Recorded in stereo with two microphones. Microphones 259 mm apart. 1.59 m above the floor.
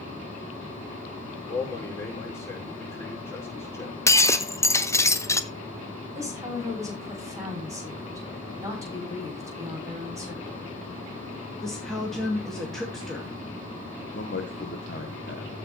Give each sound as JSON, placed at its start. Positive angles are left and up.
{"t": 1.5, "sound": "a man speaking", "side_deg": 10, "distance_m": 6.5}
{"t": 4.1, "sound": "breaking glass", "side_deg": 10, "distance_m": 0.7}
{"t": 6.2, "sound": "a woman speaking", "side_deg": -10, "distance_m": 6.5}
{"t": 11.6, "sound": "a woman speaking", "side_deg": 0, "distance_m": 2.5}
{"t": 14.1, "sound": "a man speaking", "side_deg": 45, "distance_m": 1.6}